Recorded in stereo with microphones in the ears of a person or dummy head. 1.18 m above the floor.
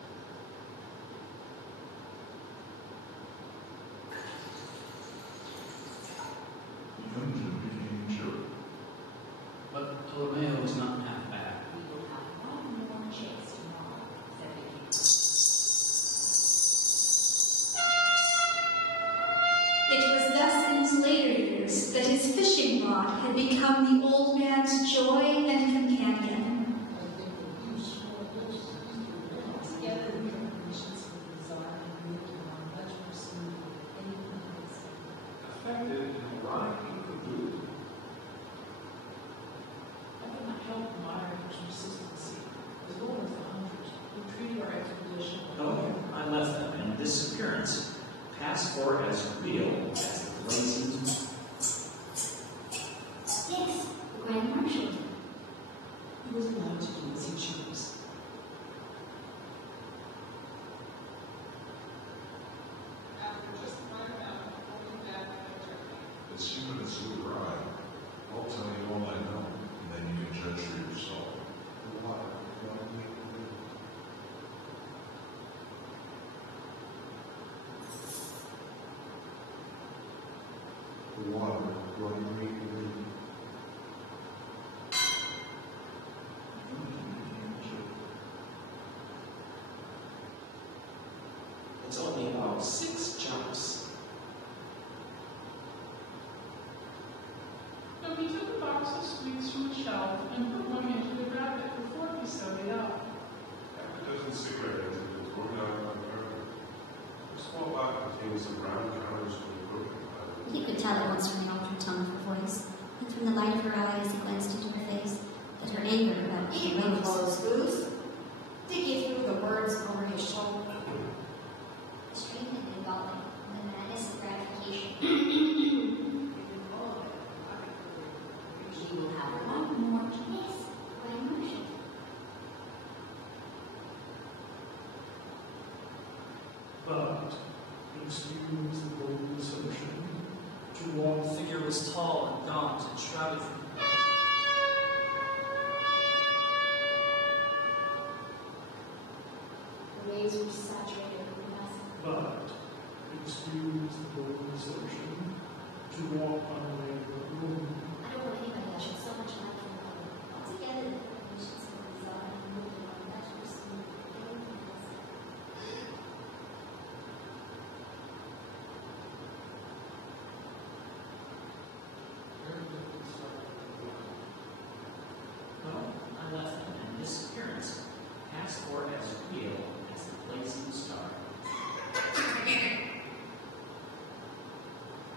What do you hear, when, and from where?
4.1 s a running tap: 75° left (ahead or behind), 1.2 m
7.0 s a man speaking: 15° left (ahead or behind), 2.0 m
9.7 s a man speaking: centre (ahead or behind), 1.9 m
11.6 s a woman speaking: 40° right (ahead or behind), 0.5 m
14.9 s a rattle: 20° left (ahead or behind), 0.5 m
17.7 s a trumpet: 25° left (ahead or behind), 0.8 m
19.9 s a woman speaking: 35° left (ahead or behind), 1.0 m
26.9 s a man speaking: 60° right (ahead or behind), 0.6 m
29.5 s a woman speaking: 5° left (ahead or behind), 1.3 m
35.4 s a man speaking: 25° right (ahead or behind), 1.8 m
40.2 s a woman speaking: 5° right (ahead or behind), 1.6 m
45.6 s a man speaking: 10° left (ahead or behind), 1.0 m
50.0 s dripping: 25° left (ahead or behind), 1.6 m
53.5 s a woman speaking: 35° right (ahead or behind), 1.0 m
56.2 s a woman speaking: 10° right (ahead or behind), 1.6 m
63.2 s a woman speaking: centre (ahead or behind), 1.9 m
66.3 s a man speaking: 15° right (ahead or behind), 0.6 m
71.8 s a man speaking: 25° left (ahead or behind), 1.2 m
77.8 s a dropped coin: centre (ahead or behind), 0.7 m
81.2 s a man speaking: 20° right (ahead or behind), 0.7 m
84.9 s a clink: 10° left (ahead or behind), 1.0 m
86.5 s a man speaking: 10° left (ahead or behind), 0.7 m
91.8 s a woman speaking: 35° right (ahead or behind), 0.8 m
98.0 s a woman speaking: 5° left (ahead or behind), 1.4 m
103.8 s a man speaking: 10° left (ahead or behind), 1.9 m
110.5 s a woman speaking: 20° left (ahead or behind), 0.5 m
116.5 s a woman speaking: 15° right (ahead or behind), 0.7 m
120.6 s a squeak: 55° right (ahead or behind), 0.8 m
122.1 s a woman speaking: 15° right (ahead or behind), 1.9 m
125.0 s throat clearing: 25° left (ahead or behind), 0.9 m
126.4 s a woman speaking: 50° left (ahead or behind), 0.6 m
128.7 s a woman speaking: 40° left (ahead or behind), 0.7 m
130.3 s a woman speaking: 15° right (ahead or behind), 0.7 m
136.8 s a woman speaking: 30° left (ahead or behind), 1.4 m
141.2 s a man speaking: 20° left (ahead or behind), 0.7 m
143.8 s a trumpet: 40° right (ahead or behind), 1.5 m
149.9 s a woman speaking: 60° left (ahead or behind), 1.0 m
151.9 s a woman speaking: centre (ahead or behind), 1.1 m
158.0 s a woman speaking: centre (ahead or behind), 1.1 m
160.3 s a woman speaking: 40° left (ahead or behind), 0.5 m
165.5 s a gasp: 35° left (ahead or behind), 1.1 m
172.4 s a man speaking: 15° right (ahead or behind), 1.2 m
175.6 s a man speaking: 5° left (ahead or behind), 0.5 m
181.4 s laughter: 20° left (ahead or behind), 0.7 m